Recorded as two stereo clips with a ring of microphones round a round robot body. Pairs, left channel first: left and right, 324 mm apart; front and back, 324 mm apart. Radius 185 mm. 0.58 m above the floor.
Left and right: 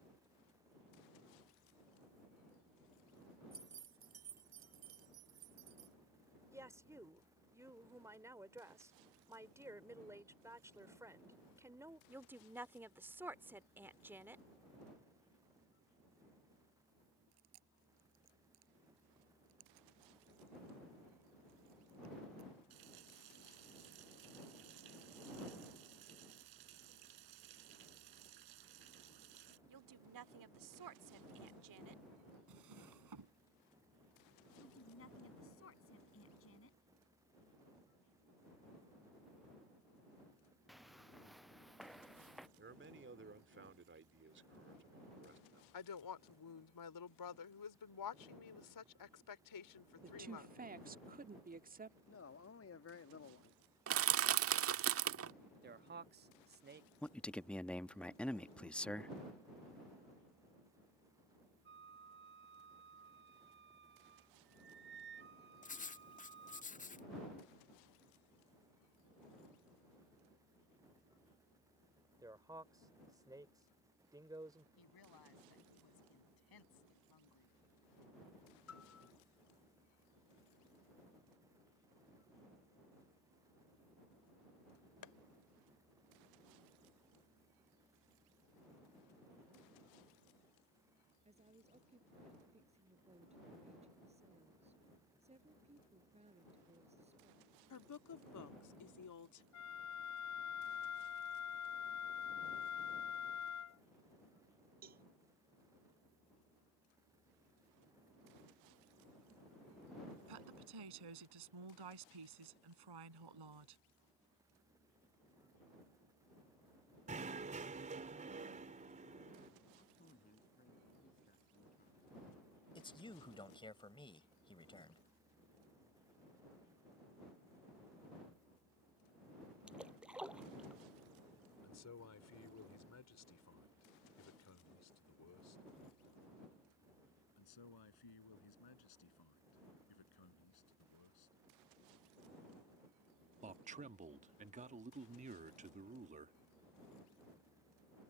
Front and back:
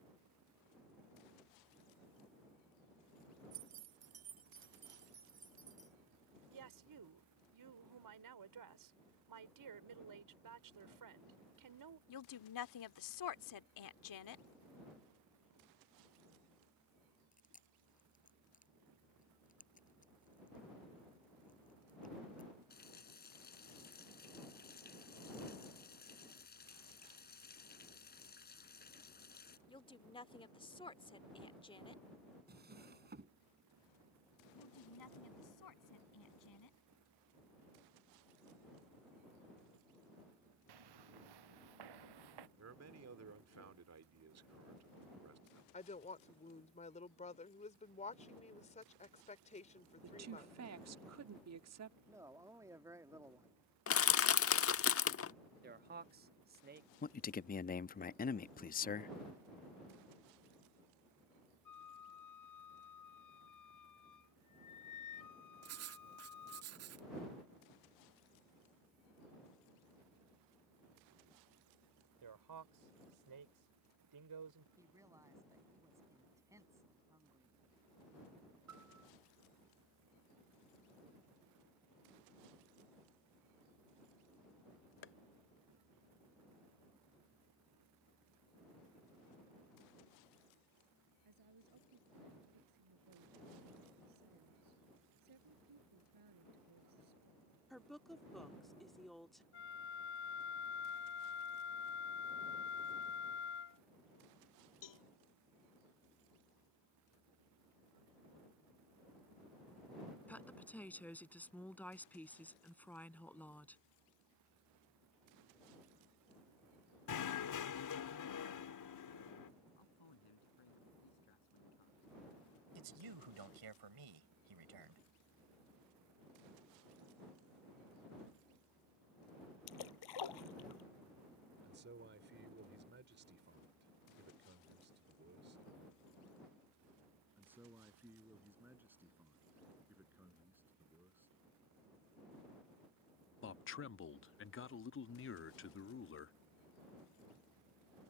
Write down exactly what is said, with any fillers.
Yes, you, you whom I now address, my dear middle-aged bachelor friend, can no— You'll do nothing of the sort, said Aunt Janet. You'll do nothing of the sort, said Aunt Janet. You'll do nothing of the sort, said Aunt Janet. There are many other unfounded ideas, Carter. I don't want to wound my little brother, who has been watching me with such expectation for three months. The two facts couldn't be accepted. No, only a very little one. There are hawks, snakes. I want you to give me a name for my enemy, please, sir. There are hawks, snakes, dingoes, and... He realized that he was intensely hungry. As I was occupied fixing the boat to the sails, several people crowded towards the spot. Her book of books is the old... Cut the potatoes into small diced pieces and fry in hot lard. It's you who don't care for me, he returned. And so I fear will His Majesty find, if it comes to the worst. And so I fear will His Majesty find, if it comes to the worst. Bob trembled and got a little nearer to the ruler.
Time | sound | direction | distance
3.5 | keys jangling | 150° right | ?
6.5 | a woman speaking | 170° right | ?
12.1 | a woman speaking | 5° right | ?
17.3 | chewing | 65° right | ?
22.7 | a running tap | 60° right | ?
29.7 | a woman speaking | 75° right | ?
32.5 | a drawer | 120° right | ?
34.5 | a woman speaking | 35° left | ?
40.7 | footsteps | straight behind | ?
42.6 | a man speaking | 140° right | ?
45.7 | a woman speaking | 70° left | ?
50.0 | a woman speaking | 150° right | ?
52.1 | a man speaking | 105° left | ?
53.9 | crushing | 45° right | ?
55.6 | a man speaking | 135° right | ?
57.0 | a man speaking | 10° left | ?
61.6 | a flute | 30° right | ?
65.6 | writing | 150° left | ?
72.2 | a man speaking | 170° right | ?
74.8 | a woman speaking | 100° left | ?
78.7 | a piano | 135° left | ?
85.0 | tapping | 55° left | ?
91.2 | a woman speaking | 160° right | ?
97.7 | a woman speaking | 90° left | ?
99.5 | a flute | 55° left | ?
104.8 | a cowbell | 25° right | ?
110.3 | a woman speaking | 85° right | ?
117.1 | knocking | 20° right | ?
119.8 | a man speaking | 20° left | ?
122.8 | a man speaking | 165° left | ?
129.7 | a splash | 5° right | ?
131.6 | a man speaking | 125° left | ?
137.4 | a man speaking | 95° left | ?
143.4 | a man speaking | 30° right | ?